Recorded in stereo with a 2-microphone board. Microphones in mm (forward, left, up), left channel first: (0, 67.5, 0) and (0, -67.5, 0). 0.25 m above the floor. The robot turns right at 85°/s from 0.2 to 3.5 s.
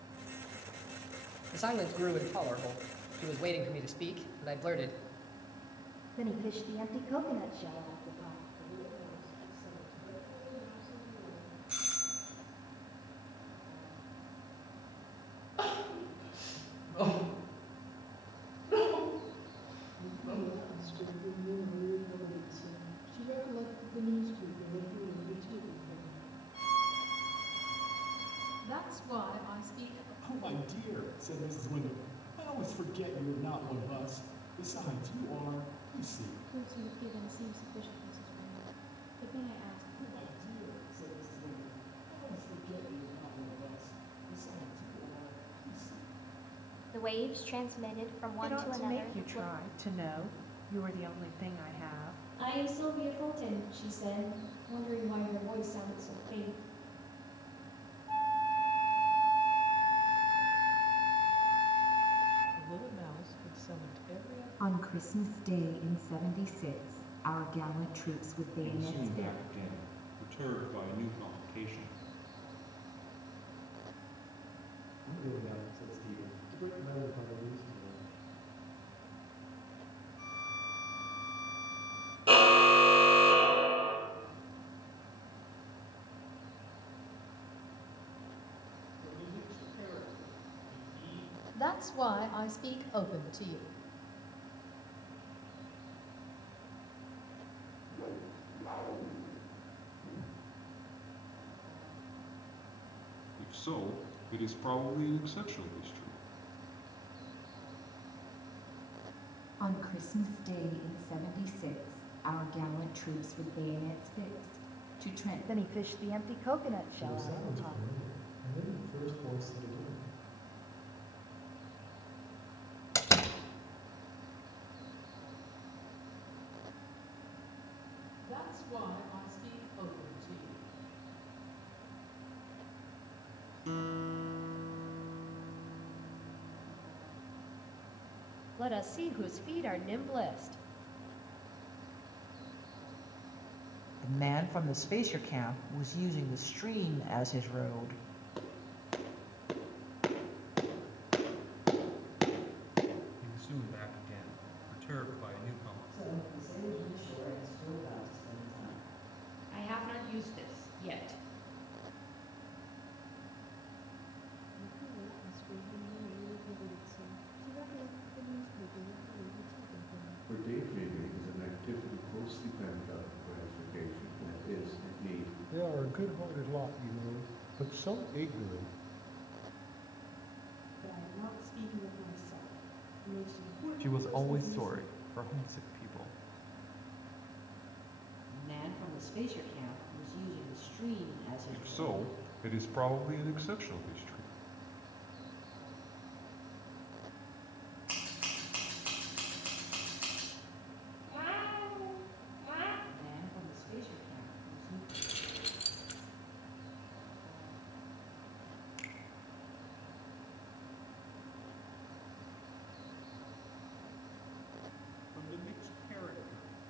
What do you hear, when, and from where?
1.5 s a man speaking: centre (ahead or behind), 1.3 m; by 5.0 s 5° right (ahead or behind), 1.3 m
6.2 s a woman speaking: 10° right (ahead or behind), 3.5 m
8.6 s a woman speaking: 40° right (ahead or behind), 8.5 m
11.7 s a doorbell: 10° right (ahead or behind), 3.5 m
15.6 s crying: 25° left (ahead or behind), 7 m
20.0 s a woman speaking: 85° right, 10 m
26.5 s a violin: 50° right (ahead or behind), 5.5 m
28.6 s a woman speaking: 35° right (ahead or behind), 3.5 m
30.2 s a man speaking: 40° left (ahead or behind), 1.9 m
36.4 s a woman speaking: 40° right (ahead or behind), 3 m
39.9 s a man speaking: 60° right (ahead or behind), 7.5 m
46.9 s a woman speaking: 10° left (ahead or behind), 1.3 m
48.4 s a woman speaking: 20° right (ahead or behind), 1.0 m
52.4 s a woman speaking: 50° right (ahead or behind), 7.5 m
58.1 s a flute: 40° right (ahead or behind), 1.5 m
62.6 s a woman speaking: 5° left (ahead or behind), 1.8 m
64.6 s a woman speaking: 20° left (ahead or behind), 3 m
68.6 s a man speaking: 65° right (ahead or behind), 5 m
75.1 s a man speaking: 80° right, 7.5 m
80.2 s a violin: 30° left (ahead or behind), 0.8 m
82.3 s a car horn: 45° right (ahead or behind), 2.5 m
89.0 s a man speaking: 40° right (ahead or behind), 9.5 m
91.5 s a woman speaking: 30° left (ahead or behind), 1.2 m
97.9 s a whoosh: 25° left (ahead or behind), 1.6 m
103.4 s a man speaking: 50° left (ahead or behind), 1.9 m
109.6 s a woman speaking: 30° left (ahead or behind), 2.5 m
115.5 s a woman speaking: 15° right (ahead or behind), 1.0 m
117.0 s a man speaking: 55° right (ahead or behind), 5.5 m
123.0 s a door slam: 25° left (ahead or behind), 1.0 m
128.2 s a woman speaking: 50° right (ahead or behind), 9 m
133.7 s a guitar: 65° right (ahead or behind), 2.5 m
138.6 s a woman speaking: 5° right (ahead or behind), 1.1 m
144.0 s a woman speaking: 20° left (ahead or behind), 1.1 m
148.4 s a clap: centre (ahead or behind), 1.7 m
153.2 s a man speaking: 5° left (ahead or behind), 3.5 m
155.9 s a man speaking: 30° left (ahead or behind), 6 m
159.5 s a woman speaking: centre (ahead or behind), 4.5 m
164.6 s a woman speaking: 20° right (ahead or behind), 3 m
170.3 s a man speaking: 5° left (ahead or behind), 7 m
175.5 s a man speaking: 15° right (ahead or behind), 1.0 m
180.8 s a woman speaking: 55° right (ahead or behind), 3.5 m
183.8 s a man speaking: 15° left (ahead or behind), 1.1 m
188.3 s a woman speaking: 55° right (ahead or behind), 3 m
191.5 s a man speaking: 15° right (ahead or behind), 1.3 m
197.9 s scissors: 15° right (ahead or behind), 7 m
201.1 s a cat meowing: 60° right (ahead or behind), 5.5 m
202.8 s a woman speaking: 55° right (ahead or behind), 8 m
204.9 s keys jangling: 50° left (ahead or behind), 2.5 m
208.8 s a finger snap: 25° left (ahead or behind), 1.8 m
215.2 s a man speaking: 20° left (ahead or behind), 1.9 m